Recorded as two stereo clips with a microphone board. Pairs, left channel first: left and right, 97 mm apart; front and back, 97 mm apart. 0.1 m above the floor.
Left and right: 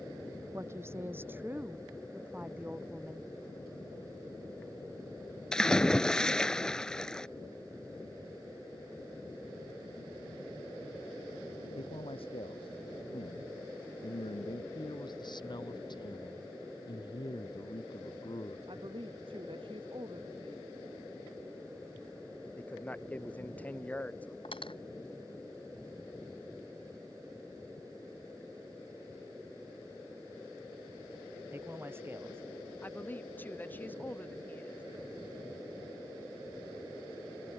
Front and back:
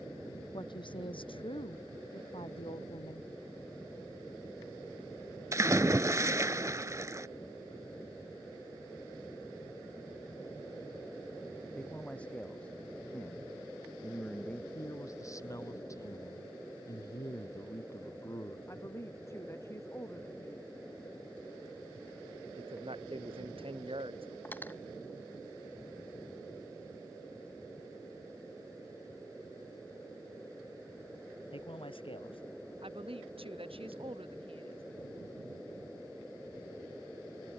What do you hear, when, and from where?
0.5 s a woman speaking: 30° right; by 3.3 s 10° right
5.5 s a splash: 165° left
11.8 s a man speaking: 75° left
14.8 s a man speaking: 55° left
18.7 s a woman speaking: 60° right
22.6 s a man speaking: 165° left
24.4 s cutlery clinking: 70° left
31.5 s a man speaking: 25° right
32.8 s a woman speaking: 160° left